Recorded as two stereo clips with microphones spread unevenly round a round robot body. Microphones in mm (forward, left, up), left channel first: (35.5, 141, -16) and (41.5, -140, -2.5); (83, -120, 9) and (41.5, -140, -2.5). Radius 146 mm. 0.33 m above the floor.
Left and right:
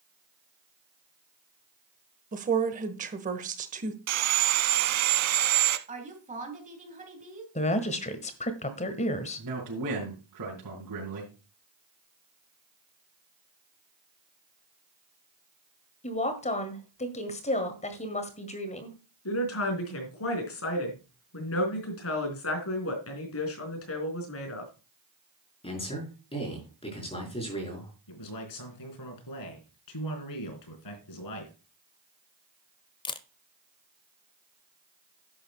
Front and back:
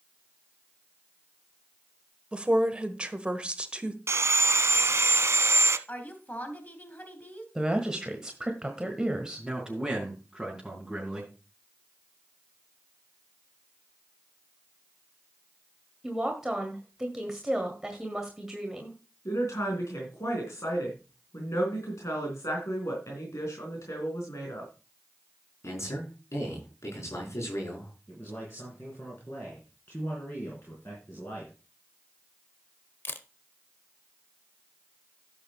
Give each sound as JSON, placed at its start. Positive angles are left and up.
{"t": 2.3, "sound": "a woman speaking", "azimuth_deg": -140, "distance_m": 1.1}
{"t": 4.1, "sound": "sawing", "azimuth_deg": -130, "distance_m": 0.7}
{"t": 5.9, "sound": "a woman speaking", "azimuth_deg": -25, "distance_m": 2.5}
{"t": 7.5, "sound": "a woman speaking", "azimuth_deg": 145, "distance_m": 1.1}
{"t": 9.4, "sound": "a man speaking", "azimuth_deg": -80, "distance_m": 4.0}
{"t": 16.0, "sound": "a woman speaking", "azimuth_deg": 140, "distance_m": 1.6}
{"t": 19.2, "sound": "a woman speaking", "azimuth_deg": 55, "distance_m": 3.5}
{"t": 25.6, "sound": "a man speaking", "azimuth_deg": 20, "distance_m": 5.5}
{"t": 28.1, "sound": "a man speaking", "azimuth_deg": 95, "distance_m": 3.5}
{"t": 33.0, "sound": "a camera shutter", "azimuth_deg": 40, "distance_m": 0.6}